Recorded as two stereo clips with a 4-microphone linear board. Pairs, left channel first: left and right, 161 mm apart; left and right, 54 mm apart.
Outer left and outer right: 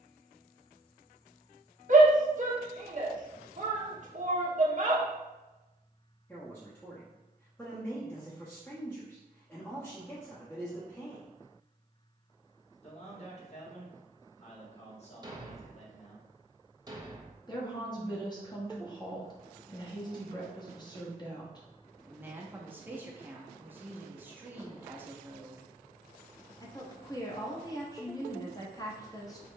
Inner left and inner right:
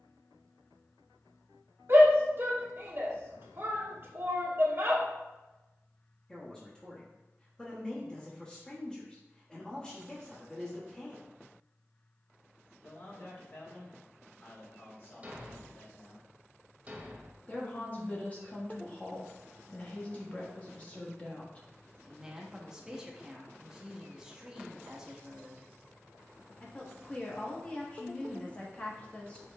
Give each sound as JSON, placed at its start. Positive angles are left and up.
{"t": 1.9, "sound": "a shout", "side_deg": -55, "distance_m": 1.0}
{"t": 6.3, "sound": "a man speaking", "side_deg": 15, "distance_m": 1.1}
{"t": 12.8, "sound": "a man speaking", "side_deg": 45, "distance_m": 1.2}
{"t": 15.2, "sound": "a thud", "side_deg": -25, "distance_m": 0.7}
{"t": 17.5, "sound": "a woman speaking", "side_deg": 25, "distance_m": 0.9}
{"t": 22.1, "sound": "a woman speaking", "side_deg": -10, "distance_m": 0.6}
{"t": 26.6, "sound": "a woman speaking", "side_deg": 25, "distance_m": 0.7}